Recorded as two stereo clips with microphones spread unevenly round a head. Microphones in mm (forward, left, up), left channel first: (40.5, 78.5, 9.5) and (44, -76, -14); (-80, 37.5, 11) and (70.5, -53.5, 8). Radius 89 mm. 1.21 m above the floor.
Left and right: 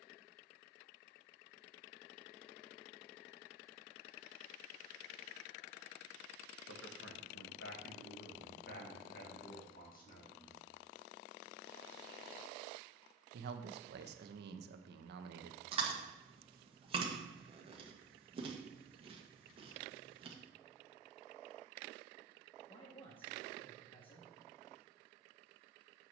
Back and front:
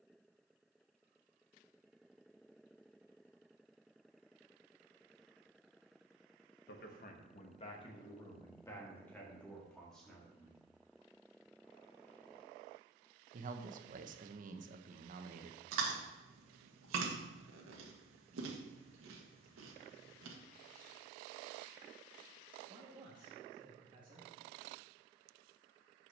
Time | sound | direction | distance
6.7 | a man speaking | 110° left | 1.1 m
13.3 | a man speaking | 80° right | 0.9 m
15.7 | chewing | 35° right | 1.5 m
22.7 | a man speaking | 35° left | 1.4 m